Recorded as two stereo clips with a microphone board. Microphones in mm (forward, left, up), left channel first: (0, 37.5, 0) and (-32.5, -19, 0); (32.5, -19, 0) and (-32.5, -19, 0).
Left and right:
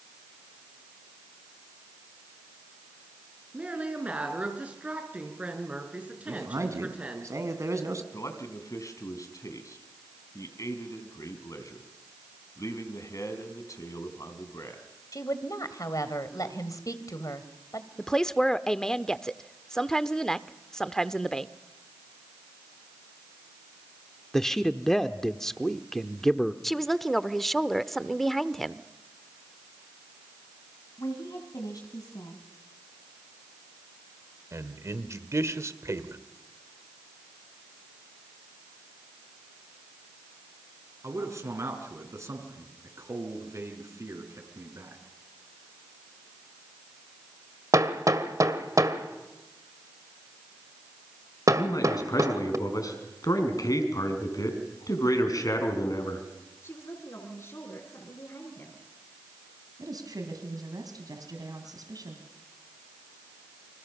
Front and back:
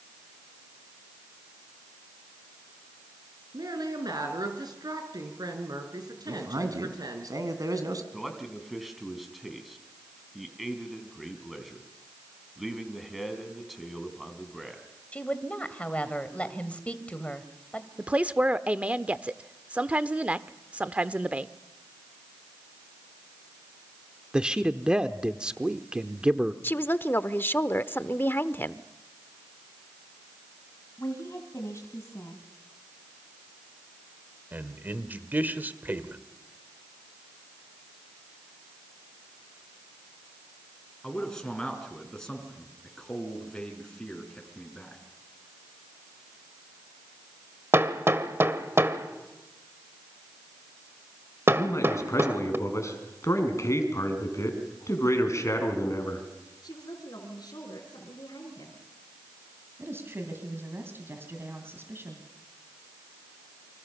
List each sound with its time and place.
3.5 s a woman speaking: 170° left, 5.5 m
6.3 s a man speaking: 155° right, 4 m
8.1 s a man speaking: 90° left, 4 m
15.1 s a woman speaking: 70° left, 2 m
18.0 s a woman speaking: 135° left, 0.8 m
24.3 s a man speaking: 135° left, 0.9 m
26.6 s a woman speaking: 25° right, 0.8 m
31.0 s a woman speaking: 45° left, 3 m
34.5 s a man speaking: 130° right, 1.8 m
41.0 s a man speaking: 80° right, 6 m
47.7 s hammering: 135° right, 1.7 m
51.6 s a man speaking: 40° left, 5.5 m
56.6 s a woman speaking: 25° left, 5.5 m
59.8 s a woman speaking: 130° right, 3 m